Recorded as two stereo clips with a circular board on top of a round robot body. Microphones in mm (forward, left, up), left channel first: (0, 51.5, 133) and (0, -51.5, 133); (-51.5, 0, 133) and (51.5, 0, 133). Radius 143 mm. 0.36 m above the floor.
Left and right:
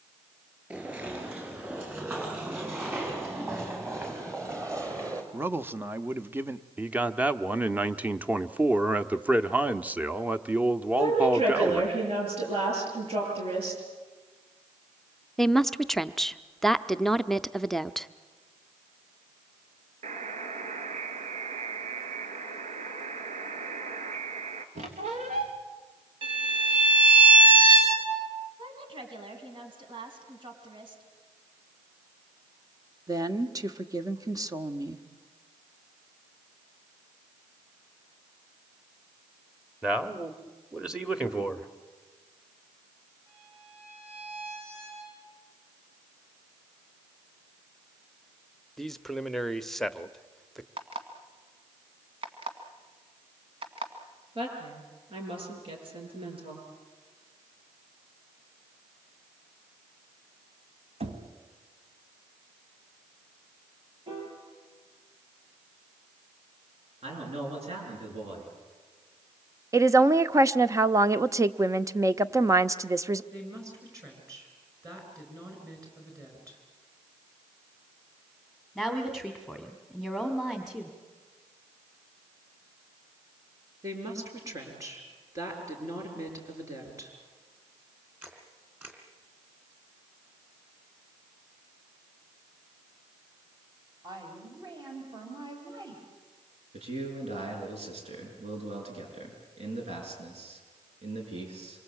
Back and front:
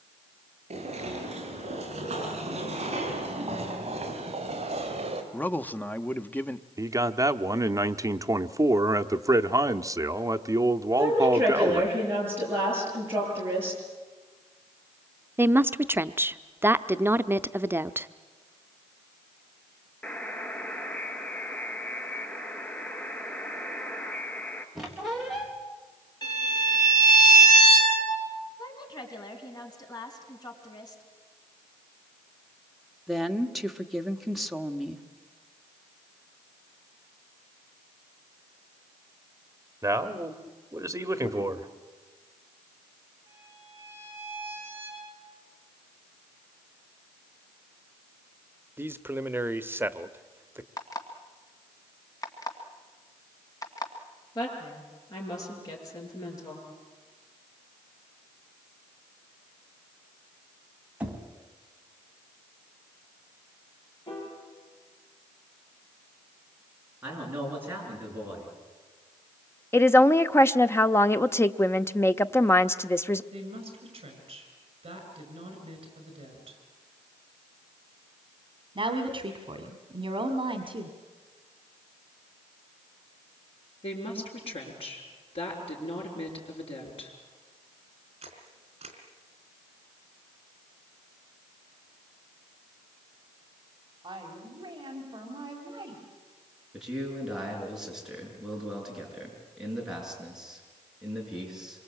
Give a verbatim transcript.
Ruggles and I would have given... He got that one in nineteen twenty-four at the Fred Hines sale at the old Walpole Gallery. He announced at last and dropped the wrist. They must retrench. That did not admit of a doubt. Regular, he announced at last and dropped the wrist. Then to forgive and console me. Now, what is he looking for? These preliminaries settled. The... But I mustn't get sentimental. I don't know what's happened to the boy. It is only a question of how long it will take women to make up their minds to this result. They must retrench. That did not admit of a doubt. Now we've a treat for you, in your own line too. They must retrench. That did not admit of a doubt. I ran for my life. But you and I, little sister, will dwell together in the vastness, in the peace,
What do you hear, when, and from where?
0.7 s footsteps: 20° right, 8 m; by 5.2 s 30° right, 4 m
5.3 s a man speaking: 130° right, 0.9 m
6.8 s a man speaking: 25° right, 1.0 m
11.0 s a woman speaking: 65° right, 9 m
15.4 s a woman speaking: 5° left, 0.8 m
20.0 s a buzzer: 100° right, 1.6 m
24.8 s a squeak: 85° right, 3.5 m
26.2 s a violin: 130° right, 4.5 m
28.6 s a woman speaking: 130° right, 4 m
33.1 s a woman speaking: 90° right, 1.6 m
39.8 s a man speaking: 15° right, 1.6 m
43.3 s a violin: 70° right, 9 m
48.8 s a man speaking: 10° left, 1.1 m
50.8 s an alarm clock: 125° right, 2 m
54.4 s a woman speaking: 125° right, 7.5 m
61.0 s knocking: 75° right, 2.5 m
64.1 s a piano: 130° right, 8 m
67.0 s a man speaking: 70° right, 8.5 m
69.7 s a woman speaking: 130° right, 0.9 m
73.3 s a woman speaking: 35° right, 6.5 m
78.8 s a woman speaking: 5° right, 1.9 m
83.8 s a woman speaking: 150° right, 6.5 m
88.2 s a camera shutter: 15° right, 3.5 m
94.0 s a woman speaking: 45° right, 3.5 m
96.7 s a man speaking: 85° right, 6.5 m